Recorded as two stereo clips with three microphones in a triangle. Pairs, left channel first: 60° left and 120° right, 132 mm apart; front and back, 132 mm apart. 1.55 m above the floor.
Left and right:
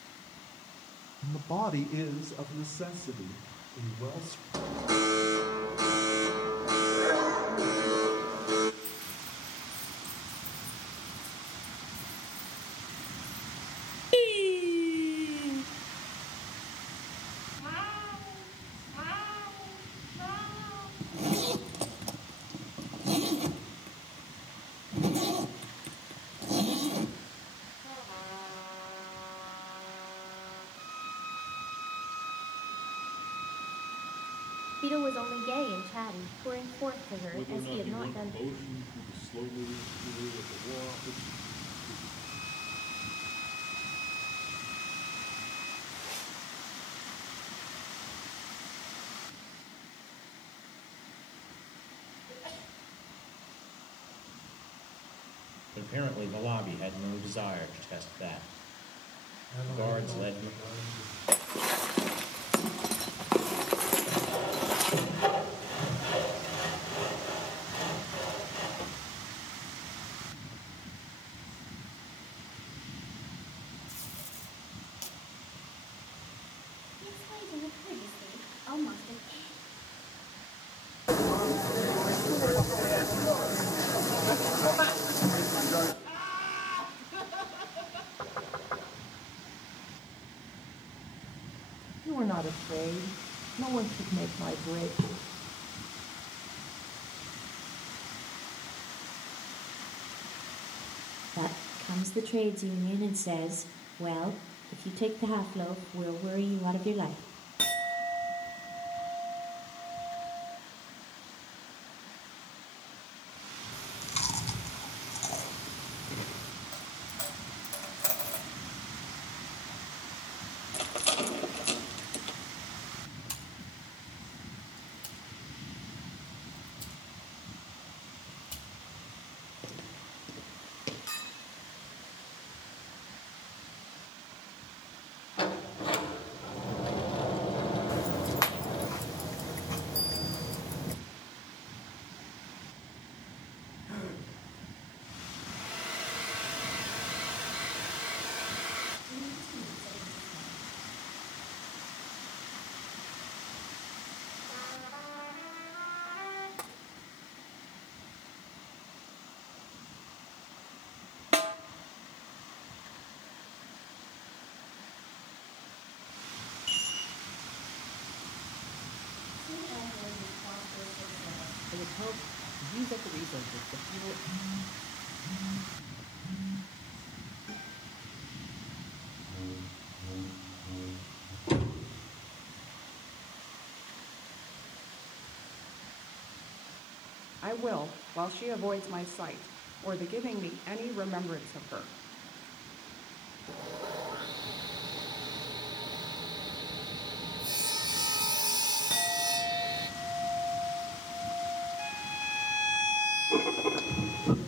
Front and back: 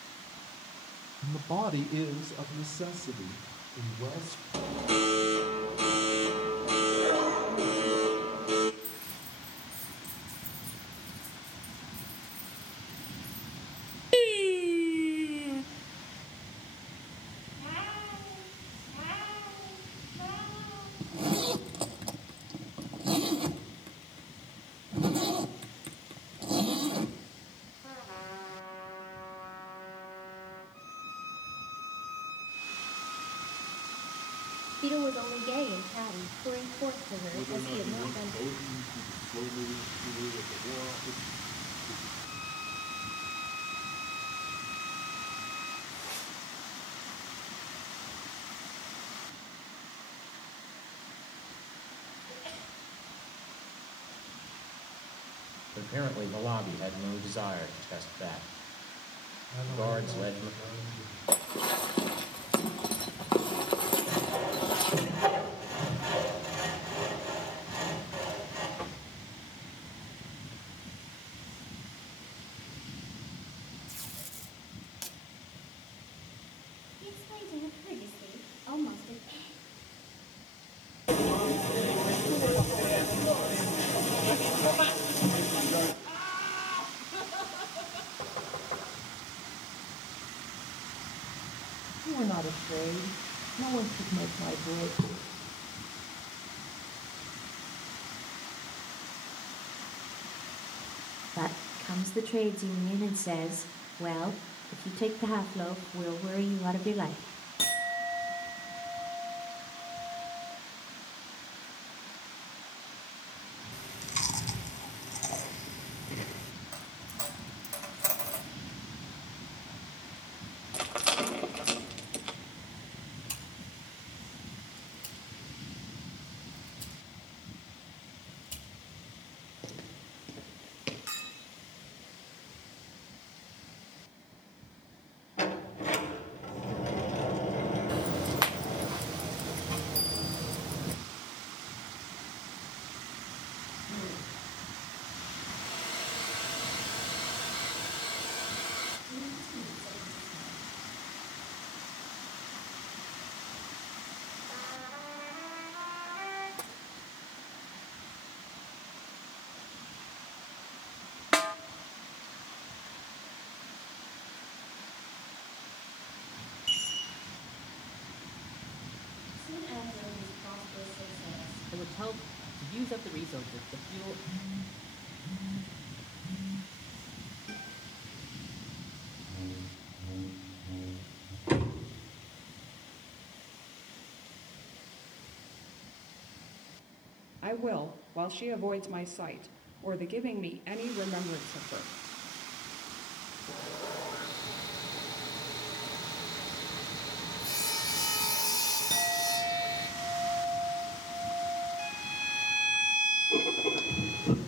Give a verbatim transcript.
And the body is, of necessity, a well-spread. Peter was only gay and chatty, pouring forth to her Whether as he had not done. Boating, he was slowly moving at the war office. Apparently, the lobby had no desire to test that. The guards led him. You were not afraid. No one could make my break. But comes the trades union and says, well, if you take the half loaf, we'll worry you out of your life. It would help to use up the resources to fuel. I will, while she avoids my sight, or the giving me any remembrance of her.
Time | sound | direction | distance
1.2 | a man speaking | 110° left | 0.5 m
4.5 | an alarm | 175° right | 0.7 m
8.8 | keys jangling | 90° left | 6 m
14.1 | singing | 85° left | 0.5 m
17.6 | a cat meowing | 20° left | 3.5 m
21.0 | a zipper | 140° right | 0.7 m
27.8 | a trumpet | 65° left | 3.5 m
30.7 | a violin | 75° left | 8.5 m
34.8 | a woman speaking | 165° left | 1.2 m
37.3 | a man speaking | 100° left | 2 m
42.2 | a violin | 135° right | 1.2 m
45.9 | tearing paper | 75° left | 5.5 m
52.3 | a sneeze | straight ahead | 4 m
55.8 | a man speaking | 125° right | 1.5 m
59.5 | a man speaking | 125° left | 4.5 m
61.3 | dishes clattering | 30° right | 0.8 m
64.1 | sawing | 115° left | 5.5 m
68.8 | knocking | 95° left | 1.1 m
73.9 | tape being pulled | 90° left | 1.4 m
77.0 | a woman speaking | 5° left | 2.5 m
79.3 | whispering | 110° left | 6.5 m
81.1 | frying | 5° right | 0.7 m
86.0 | laughter | 40° left | 2 m
88.2 | knocking | 10° left | 6 m
92.0 | a woman speaking | 20° right | 0.9 m
95.0 | a snare drum | 140° right | 2.5 m
101.4 | a woman speaking | 80° right | 0.7 m
107.6 | a clink | 15° right | 1.2 m
113.7 | chewing | 25° left | 0.7 m
116.7 | a dropped coin | 120° left | 1.9 m
120.7 | a rattle | 100° left | 1.2 m
123.3 | scissors | 10° left | 2.5 m
129.6 | footsteps | 45° left | 2 m
131.1 | a clink | 115° left | 1.3 m
135.4 | a sliding door | 15° left | 1.0 m
137.9 | ticking | 125° left | 1.0 m
139.9 | a bell | 175° left | 0.6 m
143.9 | a gasp | 10° right | 3 m
145.5 | a hair dryer | 40° right | 1.2 m
149.1 | a woman speaking | 115° left | 7.5 m
154.5 | a trumpet | 110° left | 3.5 m
156.6 | tapping | 160° left | 2 m
161.3 | a snare drum | 95° right | 0.9 m
166.7 | a chime | 20° left | 4.5 m
169.4 | a woman speaking | 95° left | 7.5 m
171.7 | a man speaking | 90° right | 0.8 m
174.2 | a phone buzzing | 75° right | 0.9 m
177.5 | a guitar | 5° right | 4.5 m
179.3 | a whoosh | 145° left | 2.5 m
181.5 | a door slam | 105° left | 3.5 m
187.4 | a woman speaking | 165° left | 0.9 m
193.5 | sawing | 60° right | 0.5 m
198.9 | a clink | 175° left | 0.6 m
201.8 | a violin | 170° left | 1.2 m
203.3 | writing | 15° right | 1.2 m